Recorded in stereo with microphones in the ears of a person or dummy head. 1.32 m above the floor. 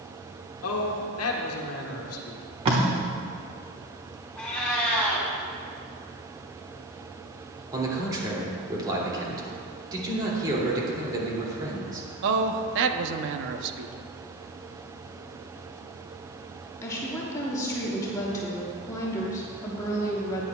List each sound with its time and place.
0.6 s a man speaking: 75° left (ahead or behind), 1.3 m
2.6 s tape being pulled: 30° right (ahead or behind), 1.2 m
4.4 s a cat meowing: 5° left (ahead or behind), 1.2 m
7.7 s a man speaking: 25° right (ahead or behind), 2.5 m
12.2 s a man speaking: 65° right (ahead or behind), 0.8 m
16.8 s a woman speaking: 15° left (ahead or behind), 1.3 m